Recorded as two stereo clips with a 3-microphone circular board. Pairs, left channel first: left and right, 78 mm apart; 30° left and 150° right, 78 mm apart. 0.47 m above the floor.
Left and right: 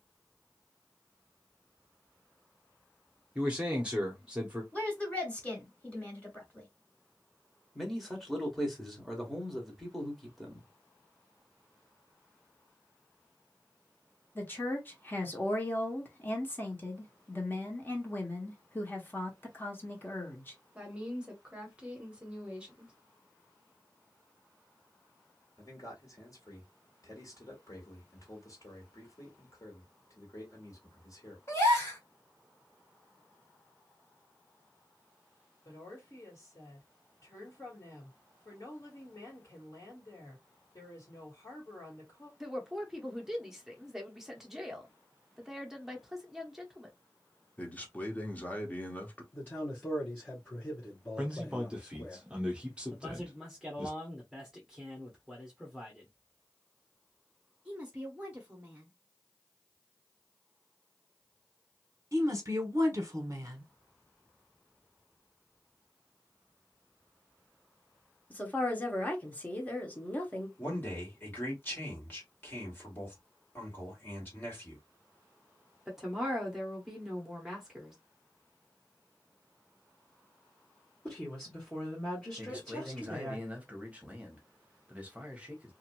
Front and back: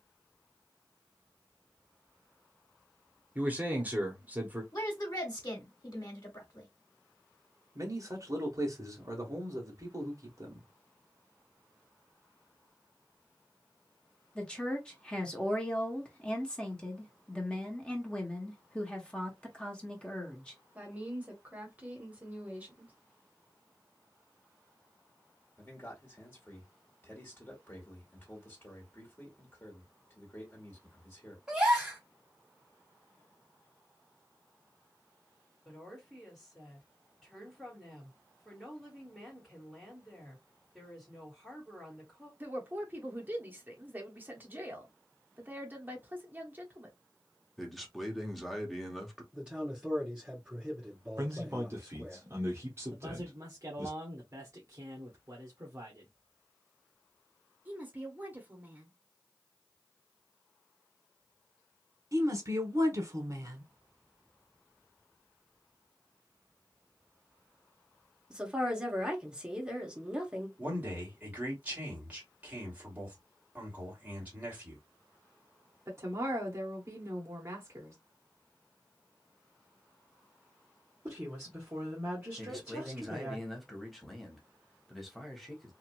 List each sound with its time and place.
3.4 s a man speaking: 140° right, 0.9 m
4.7 s a woman speaking: 20° left, 1.2 m
7.8 s a man speaking: 175° left, 1.4 m
14.3 s a woman speaking: 90° left, 1.0 m
20.8 s a woman speaking: 135° right, 1.3 m
25.6 s a man speaking: 80° left, 1.7 m
31.5 s a gasp: 130° left, 2 m
35.6 s a woman speaking: 120° left, 1.8 m
42.4 s a woman speaking: 170° right, 0.9 m
47.6 s a man speaking: 115° left, 0.8 m
49.3 s a man speaking: 145° left, 1.3 m
51.2 s a man speaking: 160° right, 0.8 m
52.9 s a man speaking: 175° right, 0.9 m
57.6 s a woman speaking: 135° right, 0.8 m
62.1 s a woman speaking: 125° right, 1.1 m
68.3 s a woman speaking: 140° left, 1.0 m
70.6 s a man speaking: 145° left, 1.8 m
75.9 s a woman speaking: 175° right, 0.9 m
81.0 s a woman speaking: 155° left, 1.4 m
82.4 s a man speaking: 60° right, 1.1 m